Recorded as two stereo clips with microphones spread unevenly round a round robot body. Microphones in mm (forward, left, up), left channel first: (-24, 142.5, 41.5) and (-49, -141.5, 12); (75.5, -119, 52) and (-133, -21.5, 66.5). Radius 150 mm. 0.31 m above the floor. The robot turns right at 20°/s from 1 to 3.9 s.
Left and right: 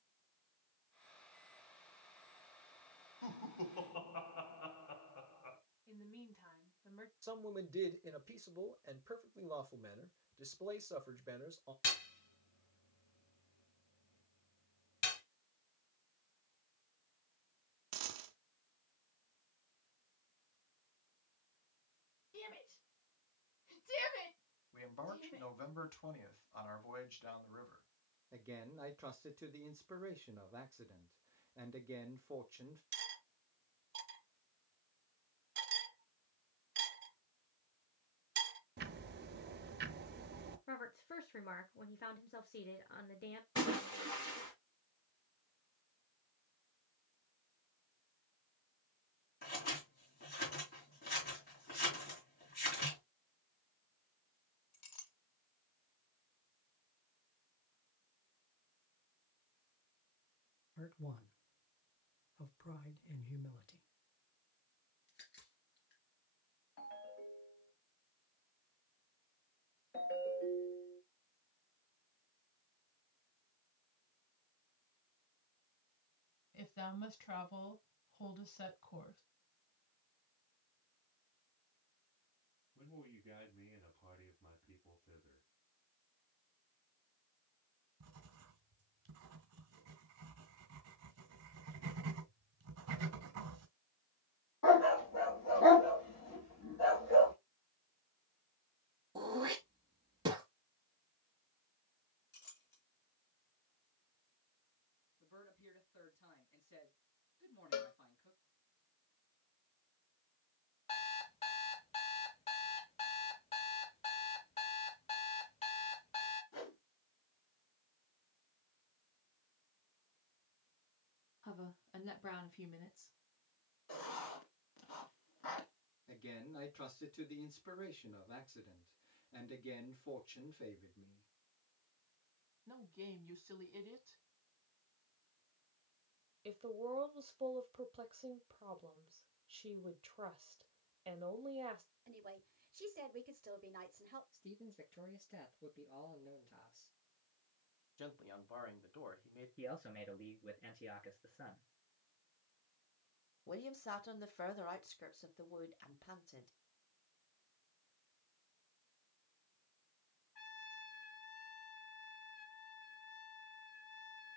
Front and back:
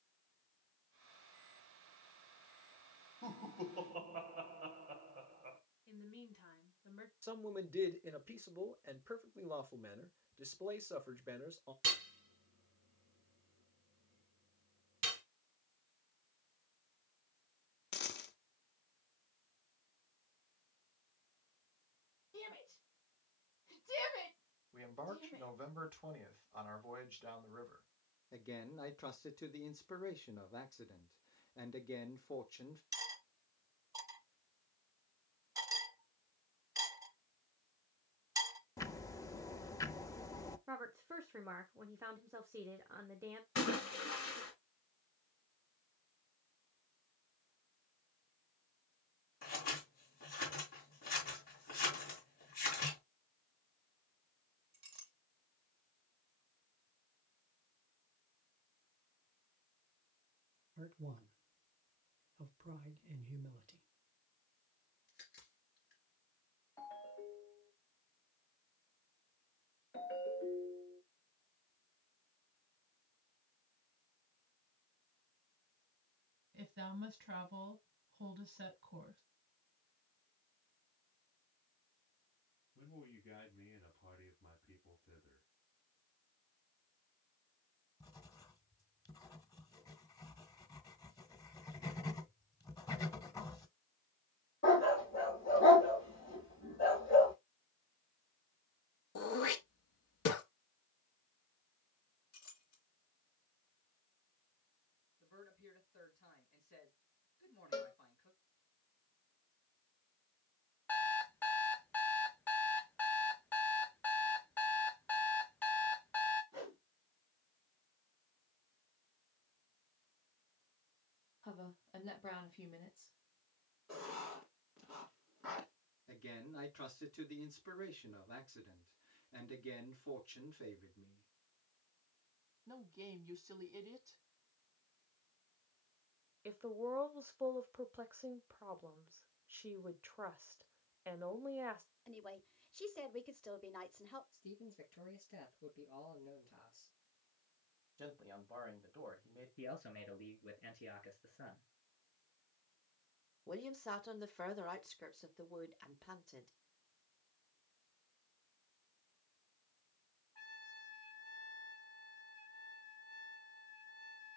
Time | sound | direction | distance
3.2 | laughter | 85° left | 2 m
5.9 | a woman speaking | straight ahead | 1.9 m
7.2 | a man speaking | 130° right | 0.9 m
11.8 | hammering | 115° left | 1.9 m
17.9 | a dropped coin | 70° right | 0.6 m
22.3 | a shout | 35° left | 1.2 m
24.7 | a man speaking | 70° left | 2.5 m
28.3 | a man speaking | 55° right | 0.9 m
32.9 | cutlery clinking | 130° right | 0.8 m
38.8 | ticking | 90° right | 0.6 m
40.7 | a woman speaking | 80° left | 0.9 m
43.5 | a splash | 5° left | 2.5 m
49.4 | scissors | 25° left | 2.5 m
54.7 | a clink | 105° left | 1.6 m
60.8 | a man speaking | 115° left | 1.2 m
65.1 | a crack | 25° left | 3 m
66.8 | a ringtone | 45° left | 2.0 m
69.9 | a ringtone | 25° left | 4.5 m
76.5 | a woman speaking | 110° left | 2 m
82.8 | a man speaking | 10° left | 3 m
88.0 | writing | 95° right | 1.1 m
94.6 | a dog barking | 40° left | 4.5 m
99.2 | throat clearing | 20° right | 0.8 m
102.3 | a clink | 30° left | 4.5 m
105.2 | a man speaking | 30° left | 3.5 m
107.7 | a cowbell | 45° left | 0.5 m
110.9 | an alarm clock | 35° left | 0.6 m
116.5 | a whoosh | 75° left | 2.5 m
121.4 | a woman speaking | 40° left | 1.6 m
123.9 | writing | 65° left | 1.7 m
126.1 | a man speaking | 35° left | 4.5 m
132.7 | a woman speaking | 145° right | 1.3 m
136.4 | a woman speaking | 125° right | 1.0 m
142.1 | a woman speaking | 105° right | 1.0 m
144.3 | a man speaking | 5° left | 4.5 m
148.0 | a man speaking | 80° left | 2.0 m
149.6 | a man speaking | 5° left | 4.5 m
153.5 | a woman speaking | 55° left | 1.2 m
160.3 | a trumpet | 50° left | 4 m